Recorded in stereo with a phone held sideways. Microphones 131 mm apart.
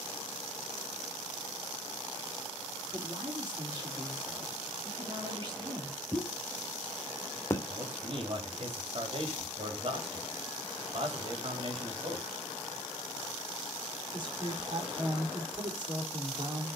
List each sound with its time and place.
2.9 s a man speaking: 35° right (ahead or behind), 4.5 m
6.1 s a pop: 20° left (ahead or behind), 1.3 m
7.7 s a man speaking: 45° right (ahead or behind), 4 m
14.1 s a woman speaking: 35° right (ahead or behind), 4 m